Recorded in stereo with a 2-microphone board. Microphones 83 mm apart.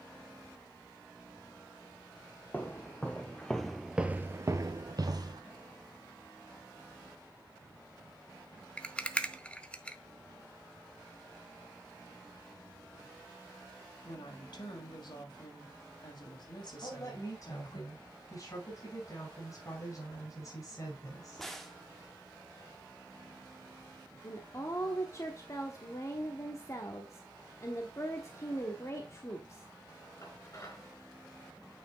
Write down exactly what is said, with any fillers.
When I return, there's often, as is necessary. Oh, let me tell him. He struggled to get down from his father's arms as he said this. And all the church bells rang of themselves, and the birds came in great troops.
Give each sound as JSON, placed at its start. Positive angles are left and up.
{"t": 2.5, "sound": "footsteps", "side_deg": 20, "distance_m": 1.4}
{"t": 8.8, "sound": "a rattle", "side_deg": 15, "distance_m": 0.7}
{"t": 14.1, "sound": "a woman speaking", "side_deg": 60, "distance_m": 2.5}
{"t": 16.8, "sound": "a woman speaking", "side_deg": 40, "distance_m": 4.0}
{"t": 21.4, "sound": "a crack", "side_deg": 0, "distance_m": 1.1}
{"t": 24.2, "sound": "a woman speaking", "side_deg": 35, "distance_m": 1.2}
{"t": 30.2, "sound": "dishes clattering", "side_deg": 45, "distance_m": 4.0}